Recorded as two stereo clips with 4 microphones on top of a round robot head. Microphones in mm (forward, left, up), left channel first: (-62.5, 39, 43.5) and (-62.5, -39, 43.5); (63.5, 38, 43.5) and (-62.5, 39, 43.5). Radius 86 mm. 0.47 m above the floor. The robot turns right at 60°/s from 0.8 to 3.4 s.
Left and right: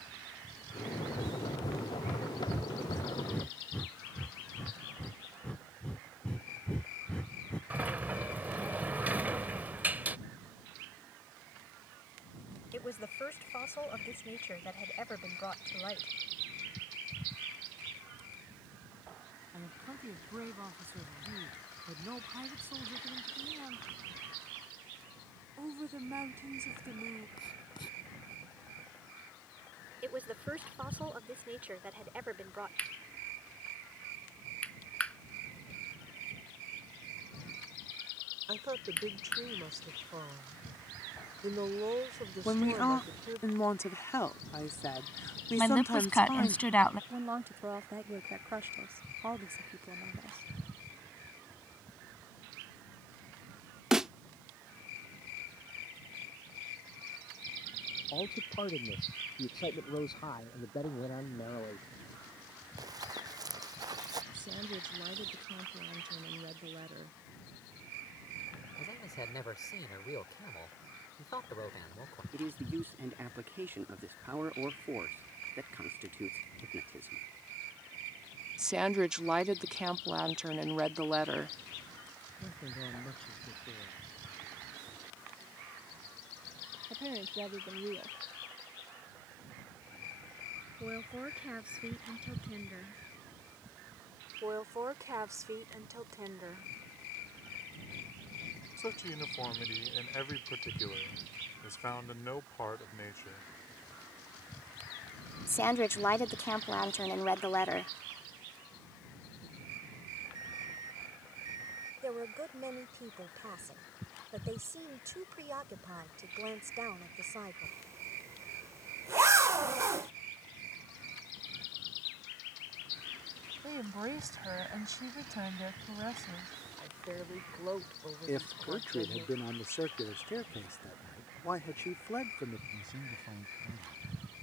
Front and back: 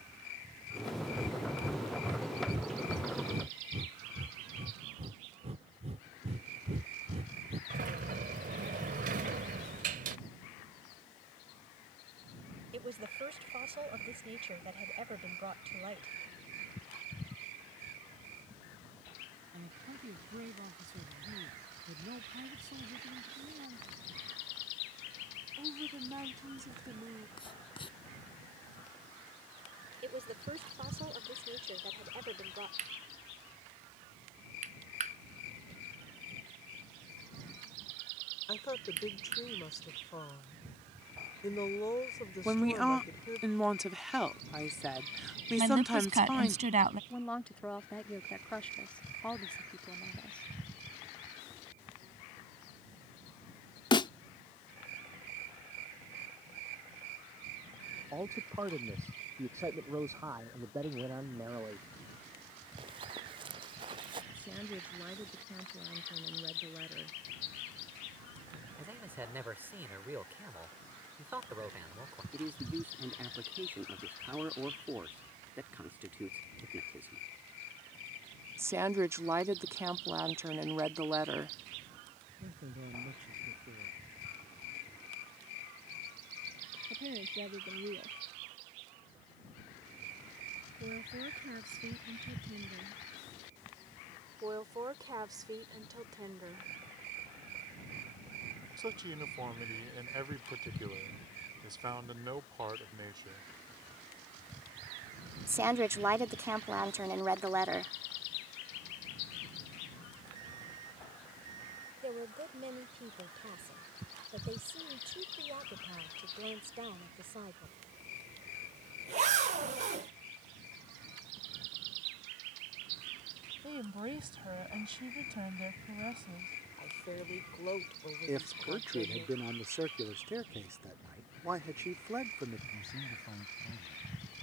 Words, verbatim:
It was the first fossil of this nature that had ever been brought to light. And if plenty of brave officers do, but no private soldier can command. Over the mountains of the moon. It was the first fossil of this nature that had ever been brought. I thought the big tree must have fallen. In the lulls of the when we are in want of help, I said, we My sometimes lip was cut find and stood out. One longed to throw off that yoke that crushed us, all these people among us. All took part in this. The excitement rose high, and the betting went on merrily. Sandridge lighted the camp lantern and read the letter. As Amos had never seen a real camel, he thought the rope animal quite. It is the use and application of this power or force that constitutes hypnotism. Sandridge lighted the camp lantern and read the letter. Nothing very much as before. Appearance rather than real. Boil four calves' feet until tender. Boil four calves' feet until tender. Such uniformity in every particular is found in no part of nature. Sandridge lighted the camp lantern and read the letter. There were a good many people passing, but they seemed too preoccupied to glance down at the sidewalk. They embraced her, and she returned their caresses. I fairly gloat over If Gertrude had been on the circular staircase that night, why had she fled from it? You seem to find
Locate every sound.
1.2 s breathing: 30° left; by 7.6 s 165° left
7.7 s a sliding door: 160° right
12.7 s a woman speaking: 145° left
19.5 s a man speaking: 150° right
25.6 s a woman speaking: 130° right
27.4 s writing: 45° left
30.0 s a woman speaking: 155° right
32.8 s cutlery clinking: 160° left
38.5 s a woman speaking: 60° right
42.5 s a woman speaking: 95° left
45.6 s a woman speaking: 160° left
47.1 s a woman speaking: 70° right
53.9 s a snare drum: 15° right
58.1 s a man speaking: 115° left
62.8 s running footsteps: 125° right; by 64.2 s 120° right
64.3 s a woman speaking: 100° right
68.8 s a man speaking: 110° left
72.3 s a man speaking: 115° right
78.6 s a woman speaking: 155° right
82.4 s a man speaking: 165° left
86.9 s a woman speaking: 145° right
90.8 s a woman speaking: 165° right
94.4 s a woman speaking: 125° right
98.8 s a man speaking: 135° left
105.5 s a woman speaking: 125° left
110.3 s an alarm clock: 120° right
112.0 s a woman speaking: 135° right
117.6 s a zipper: 145° right
123.6 s a woman speaking: 125° right
126.8 s a woman speaking: 20° right
128.3 s a man speaking: 125° left
132.7 s a man speaking: 60° right